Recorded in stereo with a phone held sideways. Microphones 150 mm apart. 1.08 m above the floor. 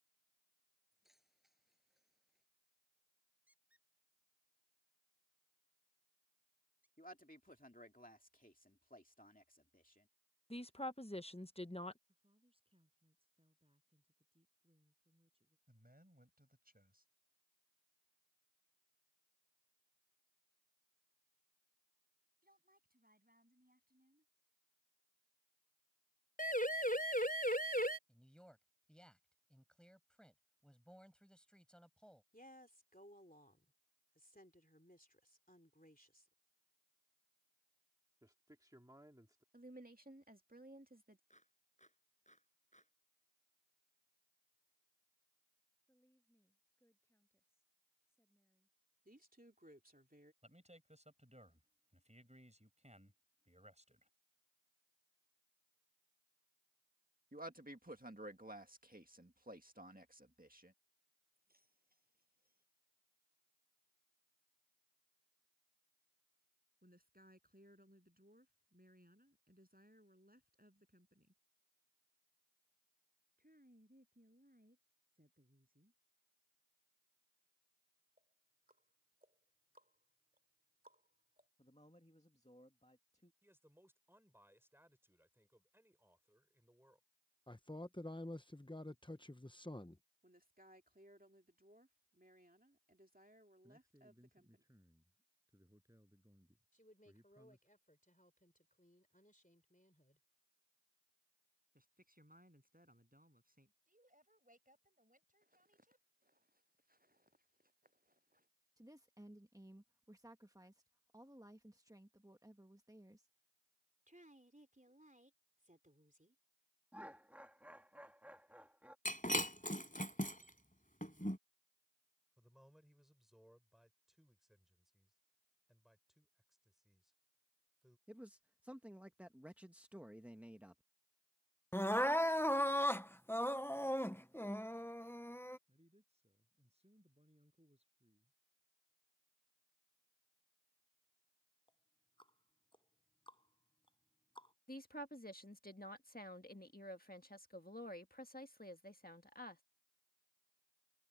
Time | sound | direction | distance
0.9 | keys jangling | centre (ahead or behind) | ?
3.5 | a squeak | 10° right (ahead or behind) | ?
7.0 | a man speaking | 65° left (ahead or behind) | ?
10.5 | a woman speaking | 40° left (ahead or behind) | ?
12.1 | a woman speaking | 40° right (ahead or behind) | ?
15.7 | a man speaking | 80° right | ?
22.4 | a woman speaking | 80° right | ?
26.4 | a siren | 65° left (ahead or behind) | ?
28.1 | a man speaking | 5° left (ahead or behind) | ?
32.3 | a woman speaking | 75° left (ahead or behind) | ?
38.2 | a man speaking | 25° right (ahead or behind) | ?
39.5 | a woman speaking | 80° right | ?
41.3 | a clap | 55° left (ahead or behind) | ?
45.9 | a woman speaking | 15° left (ahead or behind) | ?
49.0 | a woman speaking | 70° right (ahead or behind) | ?
50.4 | a man speaking | 50° right (ahead or behind) | ?
57.3 | a man speaking | 70° right (ahead or behind) | ?
61.4 | keys jangling | 85° right | ?
66.8 | a woman speaking | 80° right | ?
73.4 | a woman speaking | 75° right (ahead or behind) | ?
78.2 | ticking | 70° right (ahead or behind) | ?
81.6 | a man speaking | 45° left (ahead or behind) | ?
83.4 | a man speaking | 15° right (ahead or behind) | ?
87.5 | a man speaking | 35° left (ahead or behind) | ?
90.2 | a woman speaking | 75° right (ahead or behind) | ?
93.6 | a man speaking | 20° right (ahead or behind) | ?
96.7 | a woman speaking | 60° left (ahead or behind) | ?
101.8 | a man speaking | 75° right (ahead or behind) | ?
103.9 | a woman speaking | 65° right (ahead or behind) | ?
105.4 | footsteps | 80° right | ?
108.8 | a woman speaking | 25° right (ahead or behind) | ?
114.1 | a woman speaking | 60° right (ahead or behind) | ?
116.9 | laughter | 10° right (ahead or behind) | ?
119.0 | breaking glass | 65° left (ahead or behind) | ?
122.4 | a man speaking | centre (ahead or behind) | ?
128.1 | a man speaking | 10° right (ahead or behind) | ?
131.7 | crying | 15° left (ahead or behind) | ?
135.7 | a man speaking | 45° right (ahead or behind) | ?
141.7 | ticking | 35° left (ahead or behind) | ?
144.7 | a woman speaking | 80° left | ?